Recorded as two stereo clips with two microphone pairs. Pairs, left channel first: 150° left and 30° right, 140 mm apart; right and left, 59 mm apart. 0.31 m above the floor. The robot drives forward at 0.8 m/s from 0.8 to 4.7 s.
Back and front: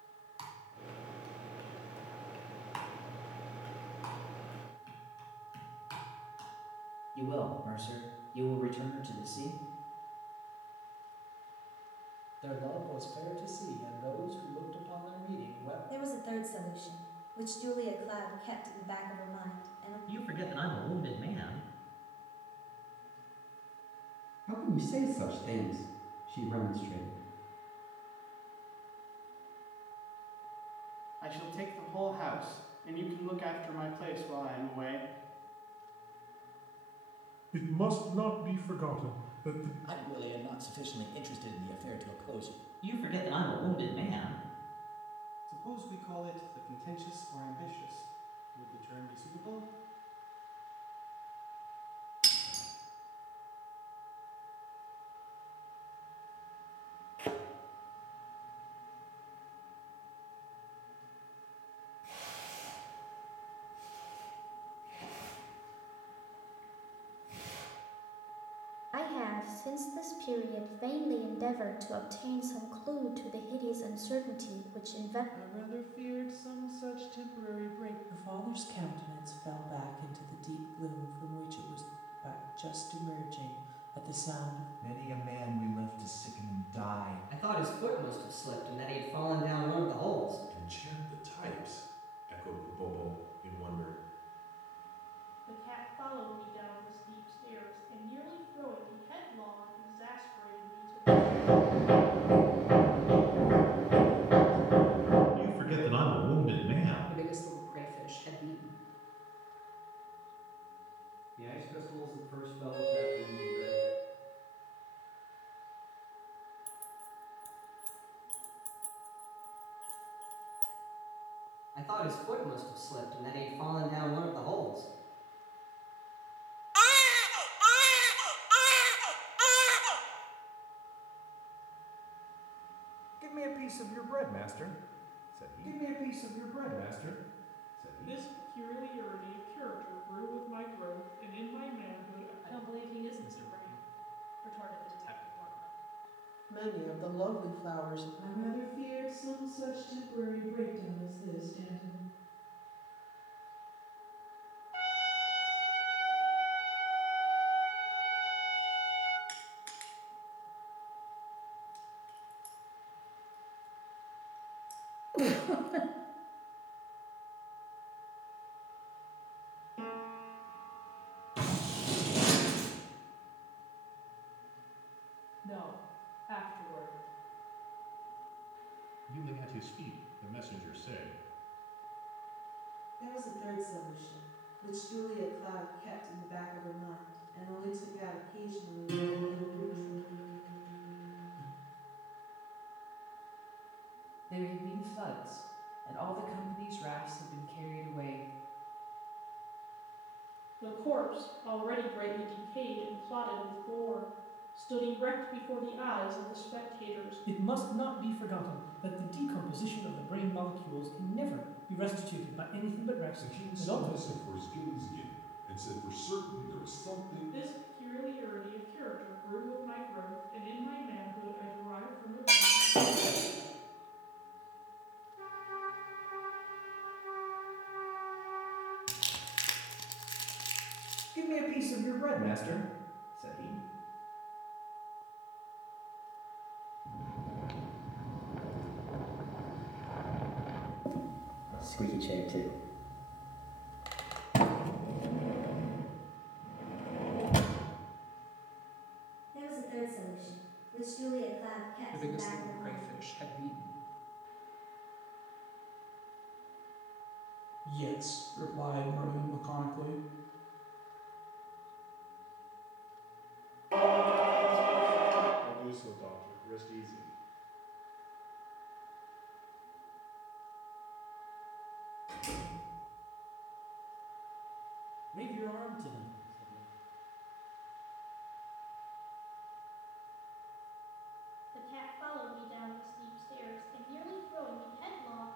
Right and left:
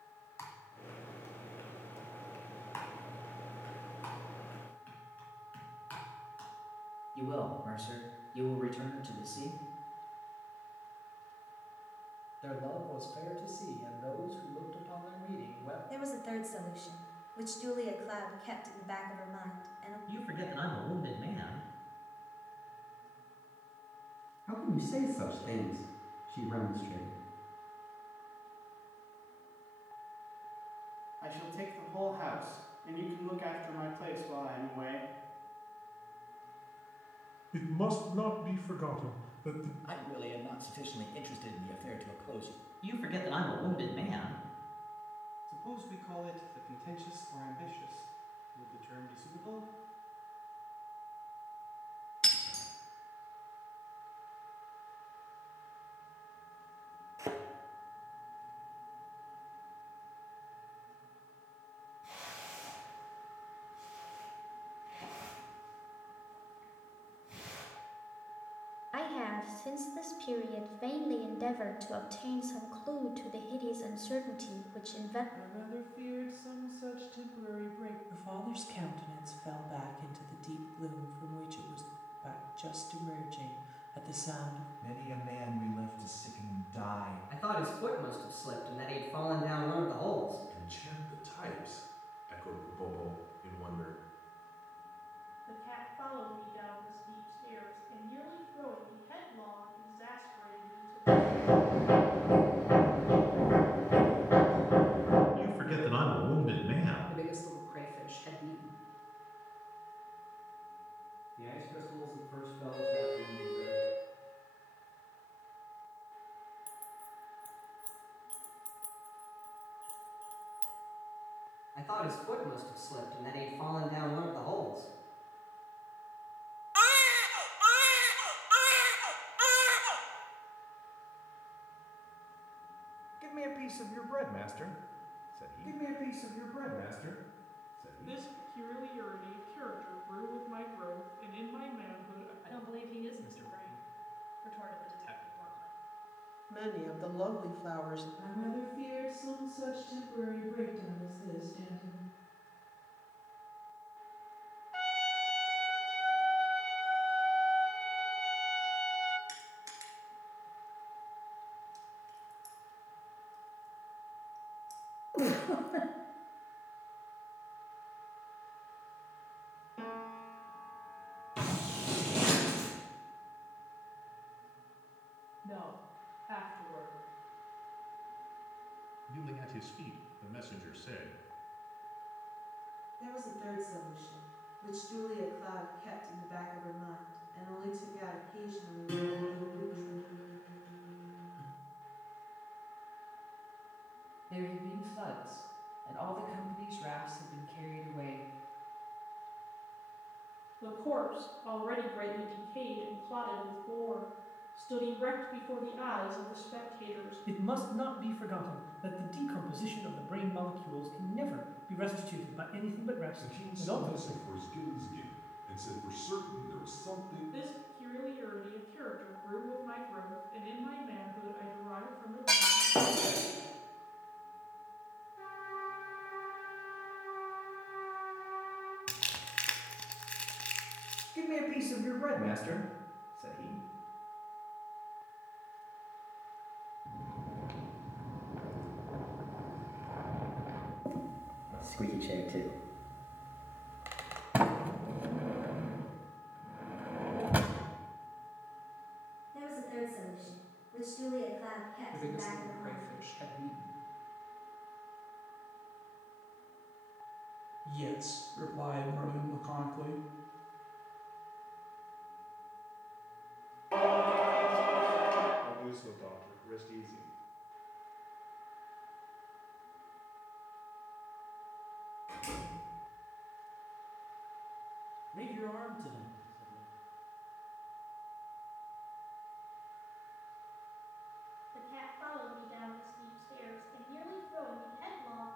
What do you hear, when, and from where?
0.4 s typing on a keyboard: 65° right, 1.7 m; by 6.5 s 150° right, 3 m
7.2 s a man speaking: 175° right, 3.5 m
12.4 s a man speaking: 35° right, 1.9 m
15.9 s a woman speaking: straight behind, 1.6 m
20.1 s a man speaking: 45° left, 3.5 m
24.5 s a man speaking: 45° right, 3 m
31.2 s a man speaking: 50° left, 2 m
37.5 s a man speaking: 80° right, 1.1 m
39.8 s a man speaking: 55° right, 1.1 m
42.8 s a man speaking: 175° right, 2.5 m
45.5 s a man speaking: 25° left, 2 m
52.2 s breaking glass: 15° right, 1.7 m
57.2 s a thud: 70° left, 1.1 m
62.0 s a whoosh: 170° left, 4.5 m
68.9 s a woman speaking: 40° right, 1.0 m
75.3 s a woman speaking: 50° left, 1.1 m
78.1 s a woman speaking: 15° left, 1.3 m
84.8 s a man speaking: 90° right, 1.3 m
87.3 s a man speaking: 35° right, 3.5 m
90.5 s a man speaking: 30° right, 3 m
95.5 s a woman speaking: 80° right, 2.5 m
101.1 s hammering: 130° right, 4 m
105.3 s a man speaking: 5° left, 3 m
107.1 s a woman speaking: 30° right, 3 m
111.4 s a man speaking: 140° right, 3 m
112.7 s a doorbell: straight behind, 4.5 m
116.7 s keys jangling: 135° left, 1.0 m
121.8 s a man speaking: 90° right, 2.5 m
126.8 s a baby crying: 60° left, 0.5 m
133.2 s a man speaking: 60° right, 1.0 m
135.6 s a man speaking: 70° right, 1.5 m
138.1 s a woman speaking: 165° left, 2.5 m
142.4 s a woman speaking: 155° right, 1.9 m
146.5 s a woman speaking: 170° right, 1.3 m
148.2 s a woman speaking: straight behind, 3.5 m
154.7 s a trumpet: 170° right, 0.6 m
159.3 s crushing: 75° left, 1.5 m
165.1 s a giggle: 125° right, 1.0 m
169.8 s a piano: 175° left, 2 m
171.4 s scissors: 165° right, 4.5 m
175.4 s a woman speaking: 85° left, 1.6 m
179.1 s a man speaking: 5° right, 1.9 m
183.0 s a woman speaking: 170° left, 4 m
188.9 s a guitar: 160° right, 4.5 m
194.3 s a woman speaking: 40° left, 1.4 m
200.6 s a woman speaking: 150° right, 5 m
207.3 s a man speaking: 150° left, 1.8 m
213.2 s a man speaking: 160° right, 4 m
217.3 s a woman speaking: straight behind, 3 m
222.3 s breaking glass: 170° right, 2.5 m
225.2 s a trumpet: 40° right, 2 m
228.9 s crumpling: 160° right, 0.6 m
231.2 s a man speaking: 175° right, 4.5 m
236.8 s snoring: 70° left, 1.0 m
240.8 s a squeak: 110° left, 0.9 m
244.3 s a sliding door: 145° left, 0.7 m
249.3 s a woman speaking: 170° left, 3.5 m
251.9 s a woman speaking: 120° right, 1.5 m
257.6 s a woman speaking: 150° left, 1.2 m
263.7 s singing: 20° right, 3.5 m
265.4 s a man speaking: 160° right, 5 m
272.1 s a door slam: 145° right, 4 m
275.1 s a man speaking: 35° right, 1.9 m
281.5 s a woman speaking: 105° left, 1.8 m